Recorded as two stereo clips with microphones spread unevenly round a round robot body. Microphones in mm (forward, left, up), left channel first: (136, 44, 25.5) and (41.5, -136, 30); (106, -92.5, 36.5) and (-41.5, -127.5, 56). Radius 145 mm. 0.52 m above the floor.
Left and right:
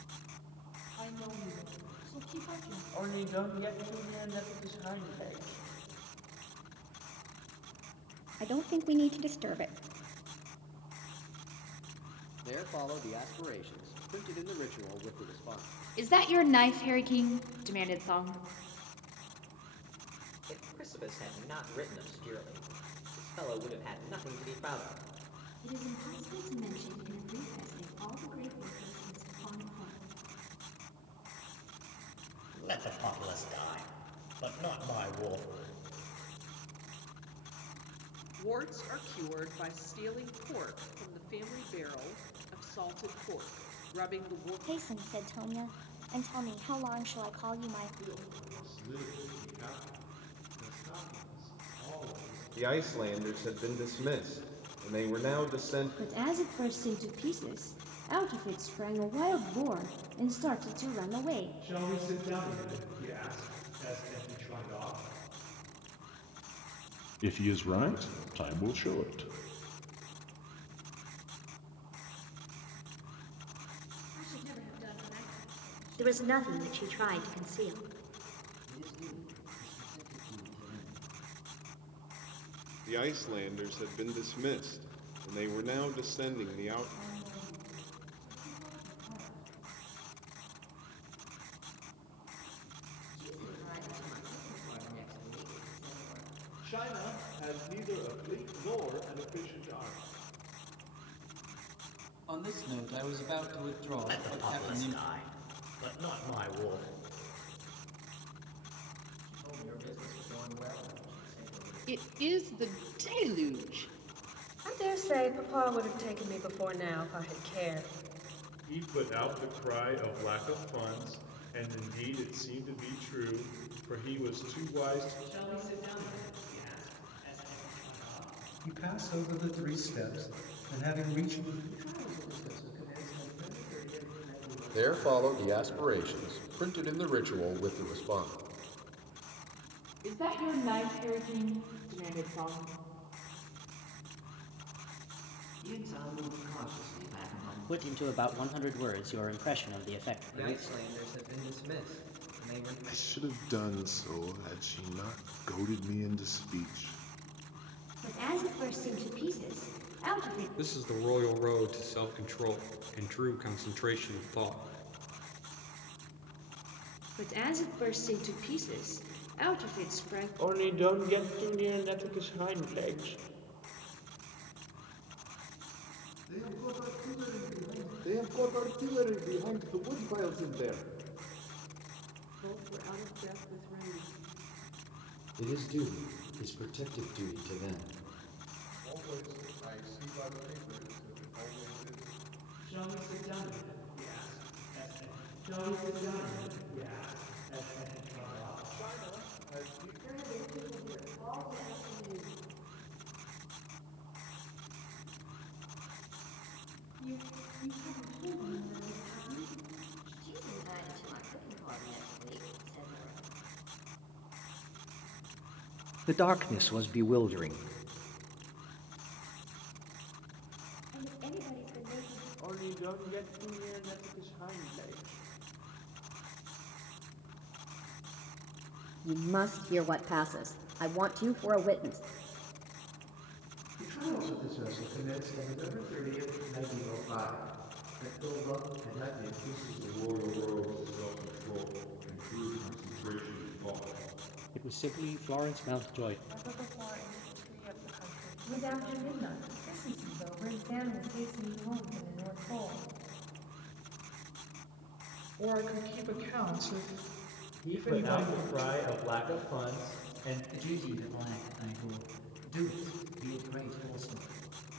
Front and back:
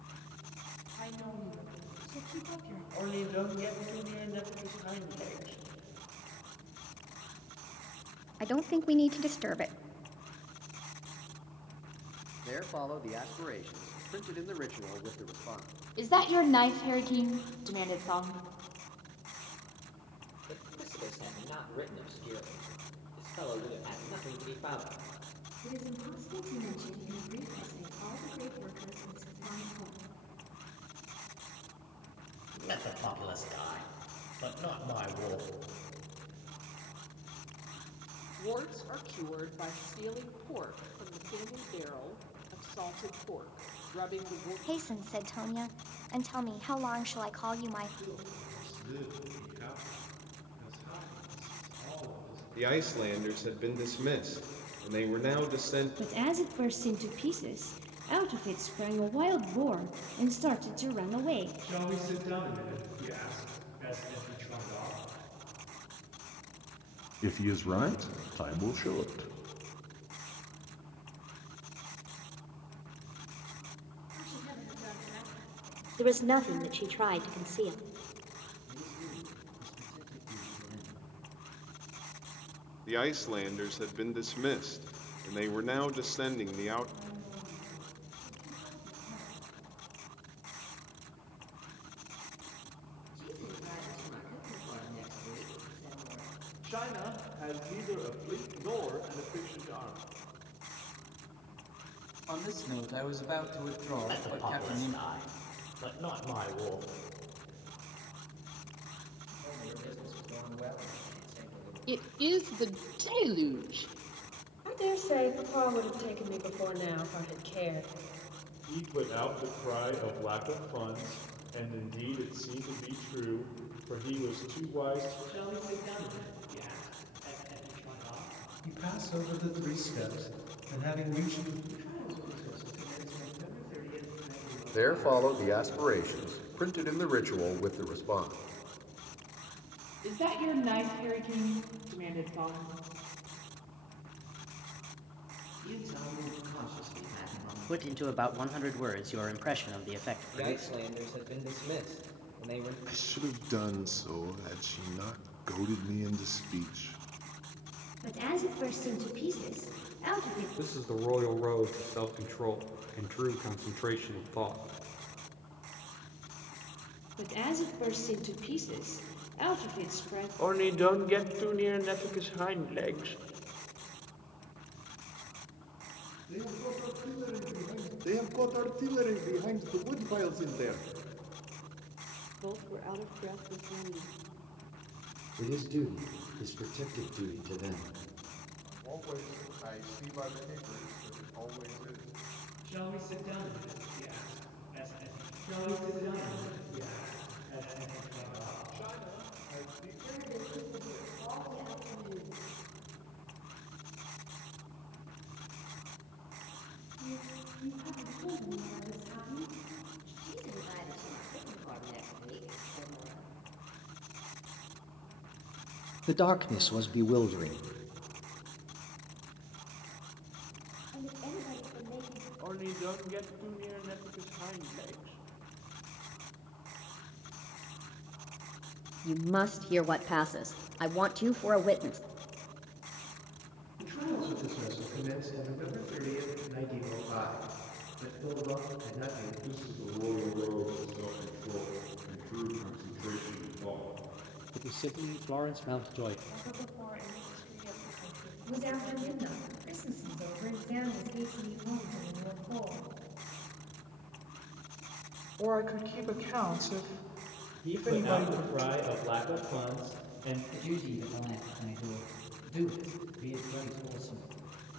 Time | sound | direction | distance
1.0 | a woman speaking | straight ahead | 4.5 m
2.9 | a woman speaking | 10° right | 3 m
8.4 | a woman speaking | 70° right | 0.8 m
12.4 | a man speaking | 75° left | 0.9 m
16.0 | a woman speaking | 55° left | 0.8 m
20.5 | a man speaking | 30° right | 2.0 m
25.6 | a woman speaking | 5° left | 6.5 m
32.5 | a man speaking | 20° left | 3 m
38.4 | a woman speaking | 60° left | 1.1 m
44.7 | a woman speaking | 65° right | 0.8 m
48.0 | a man speaking | 150° left | 6 m
52.5 | a man speaking | 165° left | 1.4 m
56.0 | a woman speaking | straight behind | 0.8 m
61.6 | a man speaking | 155° left | 8 m
67.2 | a man speaking | 50° left | 0.9 m
74.2 | a woman speaking | 15° left | 7.5 m
76.0 | a woman speaking | 115° right | 1.5 m
78.7 | a man speaking | 150° left | 4 m
82.9 | a man speaking | 75° right | 1.2 m
87.0 | a woman speaking | 150° left | 5.5 m
93.2 | a woman speaking | 40° left | 6.5 m
96.6 | a man speaking | 110° left | 1.5 m
102.3 | a man speaking | 55° right | 3 m
103.9 | a man speaking | 80° left | 2 m
109.3 | a man speaking | 165° right | 3 m
111.9 | a woman speaking | 115° right | 0.7 m
114.7 | a woman speaking | 30° right | 2.5 m
118.7 | a man speaking | 70° left | 1.9 m
125.2 | a man speaking | 60° left | 9 m
128.6 | a man speaking | 30° left | 4 m
131.7 | a man speaking | 40° left | 4.5 m
134.7 | a man speaking | 55° right | 2 m
140.0 | a woman speaking | 170° left | 1.4 m
145.6 | a man speaking | 145° left | 6 m
147.7 | a man speaking | 95° left | 0.7 m
150.3 | a man speaking | 130° right | 1.9 m
152.9 | a man speaking | 125° left | 0.7 m
158.0 | a woman speaking | 20° right | 5 m
160.6 | a man speaking | 85° left | 1.1 m
167.2 | a woman speaking | 40° left | 1.7 m
170.4 | a woman speaking | 65° right | 1.9 m
176.3 | a man speaking | 65° left | 5 m
178.1 | a man speaking | straight behind | 1.4 m
182.4 | a woman speaking | 130° right | 1.9 m
185.4 | a man speaking | 120° left | 1.8 m
188.7 | a man speaking | 75° right | 3.5 m
192.6 | a man speaking | 135° left | 5.5 m
195.4 | a man speaking | 155° left | 8 m
198.7 | a man speaking | 10° left | 2.5 m
200.0 | a woman speaking | 155° left | 7 m
207.0 | a woman speaking | 50° left | 8.5 m
210.2 | a woman speaking | 50° left | 4.5 m
216.1 | a man speaking | 15° right | 0.8 m
220.9 | a woman speaking | 70° left | 1.5 m
222.4 | a woman speaking | 115° left | 1.2 m
229.0 | a woman speaking | 55° right | 0.7 m
233.8 | a man speaking | 140° left | 8 m
239.4 | a man speaking | 105° left | 7 m
244.6 | a man speaking | 20° left | 0.8 m
246.3 | a woman speaking | 20° right | 4 m
248.4 | a woman speaking | 145° left | 2.5 m
255.4 | a woman speaking | 90° right | 2.5 m
257.6 | a man speaking | 135° left | 2 m
260.5 | a man speaking | 70° left | 3.5 m